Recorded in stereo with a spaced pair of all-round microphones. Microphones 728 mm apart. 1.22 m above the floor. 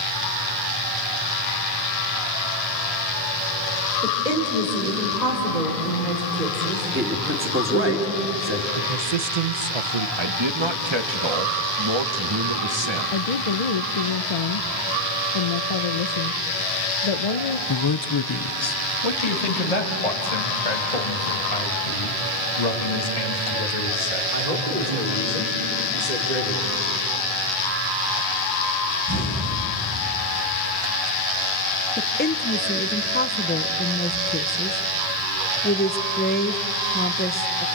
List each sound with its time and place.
4.0 s a woman speaking: 85° right, 4 m
6.9 s a man speaking: 15° right (ahead or behind), 2.5 m
8.8 s a man speaking: 50° right (ahead or behind), 0.8 m
10.2 s a man speaking: 35° right (ahead or behind), 1.5 m
13.1 s a woman speaking: 50° left (ahead or behind), 0.7 m
17.7 s a man speaking: 35° left (ahead or behind), 0.6 m
19.0 s a man speaking: 60° left (ahead or behind), 2.5 m
24.3 s a man speaking: 80° right, 4.5 m
29.1 s an explosion: 25° right (ahead or behind), 8 m
32.0 s a woman speaking: 15° left (ahead or behind), 1.0 m